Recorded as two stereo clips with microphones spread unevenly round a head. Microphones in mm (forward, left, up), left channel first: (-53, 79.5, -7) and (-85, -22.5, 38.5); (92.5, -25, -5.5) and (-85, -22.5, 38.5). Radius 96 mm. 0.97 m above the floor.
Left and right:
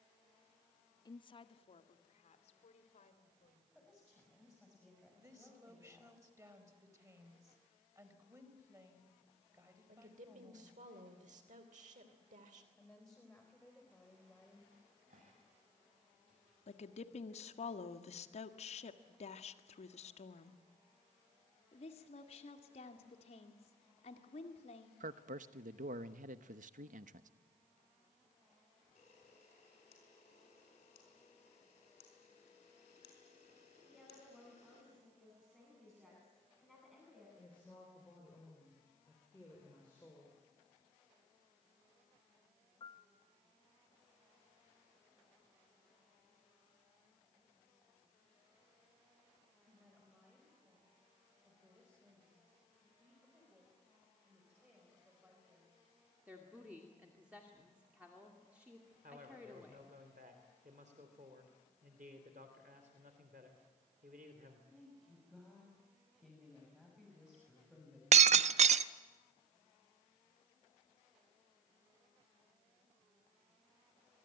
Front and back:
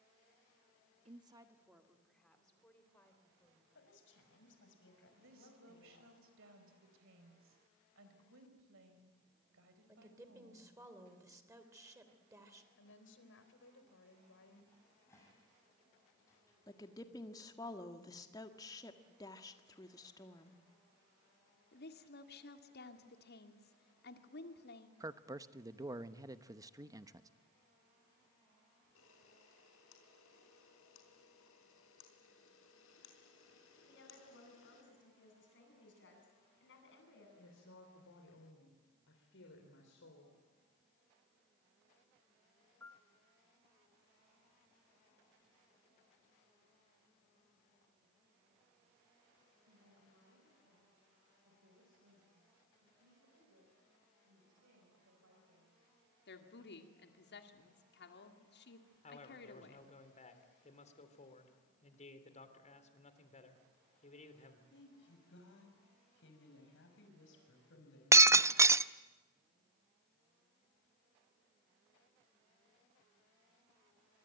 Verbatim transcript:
Inside the fort were perhaps forty-five employees. But Miss James must be a This they shoved down to the Thames, and Gwynplaine, guided like by a dipping Homer, swallow, the stout ship dashed. And then soon after they departed, riding. Like a dipping swallow, the stout ship dashed through the storm. This slope shoved down to the Thames, and Gwynplaine. Kirk burst through the door and headed for the street entrance. Feel it in my soul. Their booty and possessions, cattle, sheep, However, I carried there was away. No going back. They must go forward. Indeed, the doctor asked for nothing better. He would even have. Thank you, God, came in a happy whisper from the.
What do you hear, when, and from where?
1.1 s a woman speaking: 115° left, 1.1 m; by 3.6 s 80° left, 4.5 m
3.8 s a woman speaking: 15° right, 6 m
5.1 s a woman speaking: 170° right, 4.5 m
9.9 s a woman speaking: 105° right, 3.5 m
12.8 s a woman speaking: 15° right, 3.5 m
14.7 s a cupboard door: 75° right, 7.5 m
16.7 s a woman speaking: 70° left, 1.6 m
21.7 s a woman speaking: 35° left, 2 m
25.0 s a man speaking: 105° right, 1.0 m
28.9 s a camera shutter: 20° left, 4.5 m
33.8 s a woman speaking: 20° right, 9 m
37.4 s a woman speaking: 5° right, 4 m
42.8 s a piano: 70° left, 1.4 m
49.7 s a woman speaking: straight behind, 6 m
56.3 s a woman speaking: 20° right, 2 m
59.0 s a man speaking: 50° right, 3 m
64.7 s a woman speaking: 20° right, 6.5 m
68.1 s breaking glass: 110° right, 0.6 m